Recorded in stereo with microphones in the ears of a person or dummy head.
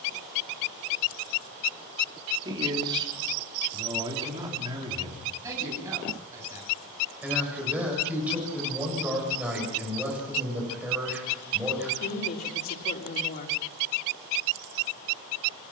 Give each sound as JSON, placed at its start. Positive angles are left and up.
{"t": 2.5, "sound": "a man speaking", "side_deg": -25, "distance_m": 4.0}
{"t": 5.4, "sound": "a man speaking", "side_deg": -15, "distance_m": 10.0}
{"t": 7.2, "sound": "a man speaking", "side_deg": -10, "distance_m": 8.0}
{"t": 12.0, "sound": "a woman speaking", "side_deg": 45, "distance_m": 3.5}